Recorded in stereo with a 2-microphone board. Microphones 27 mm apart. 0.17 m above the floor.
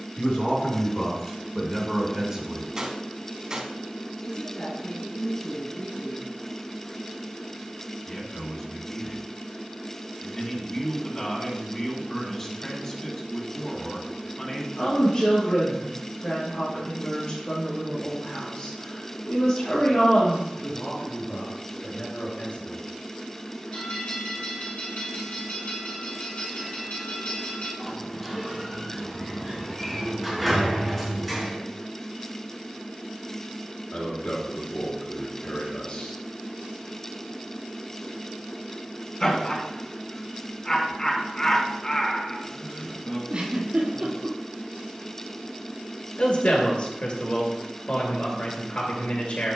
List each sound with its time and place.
0.2 s a man speaking: 45° left (ahead or behind), 3 m; by 2.7 s 25° right (ahead or behind), 2.5 m
2.8 s a gunshot: 25° right (ahead or behind), 1.1 m
4.2 s a woman speaking: 45° left (ahead or behind), 2.5 m
8.1 s a man speaking: 25° left (ahead or behind), 1.4 m
14.8 s a woman speaking: 55° left (ahead or behind), 3.5 m
20.6 s a man speaking: 60° left (ahead or behind), 3.5 m
23.7 s a bell: 65° left (ahead or behind), 3.5 m
27.8 s a sliding door: 10° left (ahead or behind), 2 m
33.9 s a man speaking: 60° left (ahead or behind), 2.5 m
39.2 s laughter: 25° left (ahead or behind), 1.5 m
43.3 s a giggle: 40° right (ahead or behind), 3 m
46.2 s a man speaking: 60° left (ahead or behind), 2.5 m